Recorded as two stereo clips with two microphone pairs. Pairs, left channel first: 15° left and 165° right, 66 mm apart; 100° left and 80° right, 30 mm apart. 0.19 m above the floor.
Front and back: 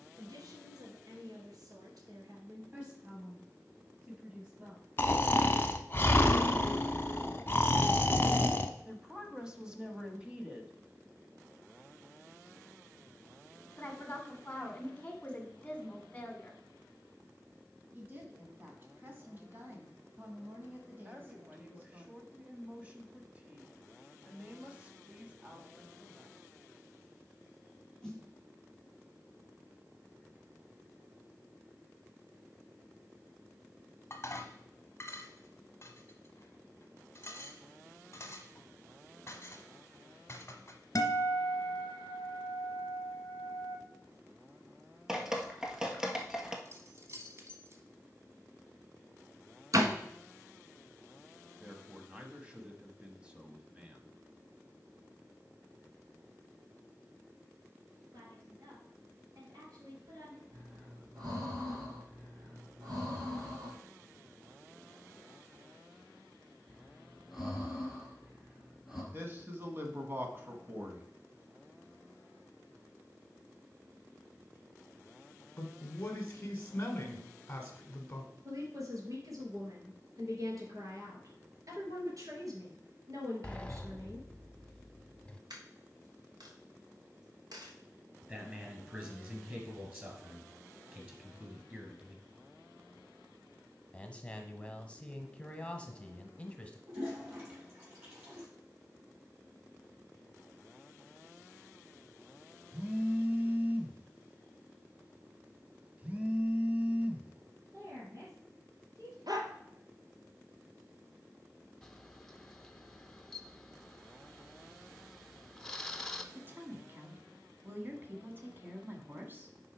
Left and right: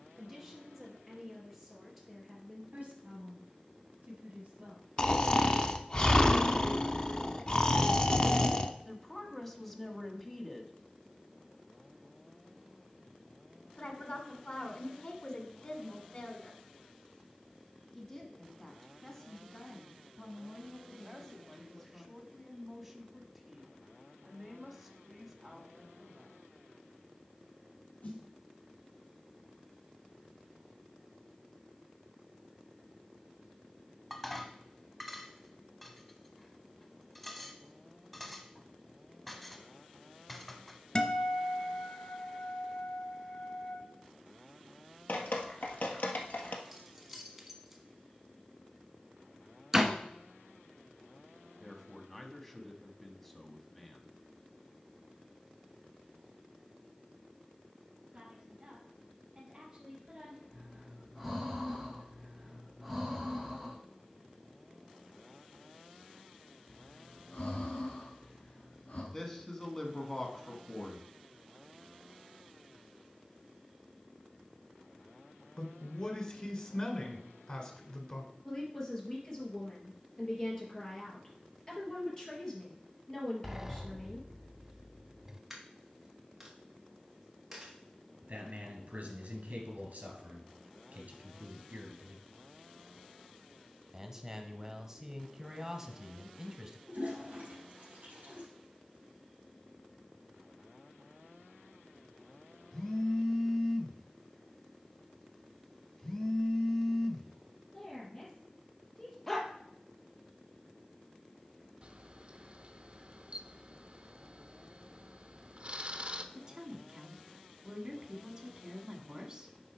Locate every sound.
0.2 s a woman speaking: 170° right, 3 m
2.7 s a woman speaking: 110° right, 4 m
5.0 s snoring: 55° left, 0.7 m
8.8 s a woman speaking: 155° left, 1.1 m
13.8 s a woman speaking: 75° left, 1.5 m
17.9 s a woman speaking: 160° left, 1.7 m
21.1 s a woman speaking: 170° right, 1.4 m
28.0 s a snare drum: 95° left, 2.5 m
34.1 s dishes clattering: 15° left, 1.0 m
41.0 s a guitar: 40° left, 1.1 m
45.1 s dripping: 115° left, 1.3 m
46.6 s keys jangling: 170° right, 1.3 m
49.7 s a door slam: 155° right, 1.3 m
51.6 s a man speaking: 170° left, 1.0 m
58.1 s a woman speaking: 150° right, 4 m
60.5 s breathing: 175° right, 2.5 m
66.7 s breathing: 110° left, 2.5 m
69.1 s a man speaking: 160° left, 1.6 m
75.6 s a man speaking: 70° left, 1.4 m
78.5 s a woman speaking: 165° left, 3 m
83.4 s a sliding door: 45° right, 0.5 m
85.5 s a dropped coin: 165° right, 2.5 m
88.2 s a man speaking: 105° right, 3 m
93.9 s a man speaking: 40° right, 1.1 m
96.9 s a toilet flushing: 115° right, 5 m
102.7 s a phone buzzing: 155° left, 0.8 m
107.7 s a woman speaking: 165° left, 2.5 m
109.3 s a dog barking: straight behind, 1.1 m
111.8 s a camera shutter: 70° right, 0.7 m
116.3 s a woman speaking: 135° right, 1.6 m